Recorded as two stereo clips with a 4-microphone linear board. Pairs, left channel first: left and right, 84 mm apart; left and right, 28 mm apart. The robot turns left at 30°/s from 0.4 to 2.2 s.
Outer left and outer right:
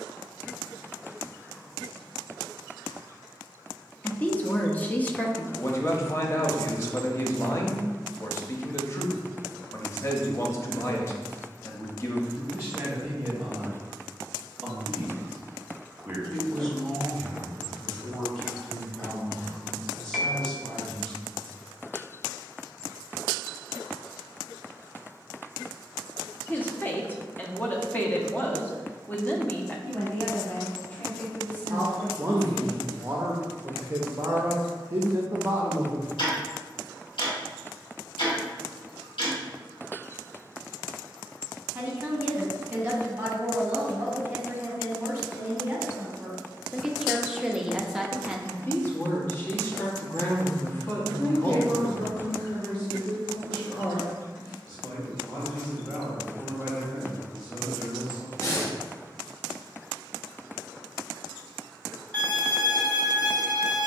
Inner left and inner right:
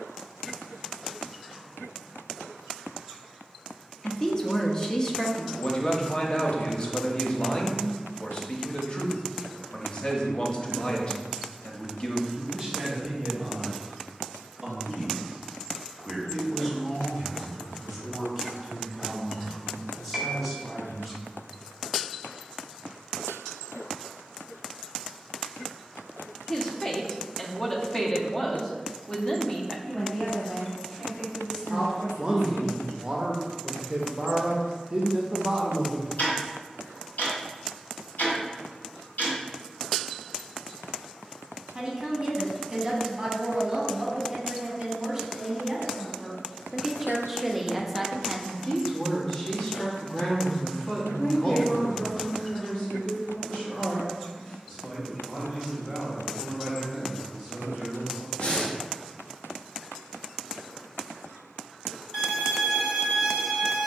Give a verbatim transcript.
At these words, she struck him. What you have to find out is whether he is lying or speaking the truth when he says he wants to buy it and would give which an opinion on on me. Clearly it was wrong before Captain Brown satisfied himself. His fate, and what a fate it was, would then be that he went the other way. Out plunging in the water with his bar hidden at the bottom of the pool. Had he come here conducted by war alone, what would ever have been worse than he does comfort? Look at Church Shirley outside the tent. These words, she struck the ground with her foot and rolled her. Despite the quantities of valor, over by their head, so that there was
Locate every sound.
4.0 s a woman speaking: 20° left (ahead or behind), 0.6 m
5.5 s a man speaking: 35° left (ahead or behind), 0.7 m
12.3 s a man speaking: 25° right (ahead or behind), 1.9 m
16.3 s a man speaking: 5° left (ahead or behind), 1.6 m
20.1 s a piano: 10° right (ahead or behind), 0.6 m
26.5 s a woman speaking: 20° left (ahead or behind), 0.7 m
29.9 s a woman speaking: 20° left (ahead or behind), 1.0 m
31.7 s a man speaking: 30° right (ahead or behind), 0.5 m
36.2 s ticking: 75° left (ahead or behind), 1.9 m
41.8 s a woman speaking: 25° right (ahead or behind), 1.2 m
46.7 s a woman speaking: 10° right (ahead or behind), 0.6 m
48.5 s a woman speaking: 25° left (ahead or behind), 1.2 m
51.2 s a woman speaking: 30° left (ahead or behind), 1.3 m
54.6 s a man speaking: 5° left (ahead or behind), 1.3 m
58.4 s breathing: 35° left (ahead or behind), 1.0 m
62.1 s a violin: 15° left (ahead or behind), 1.3 m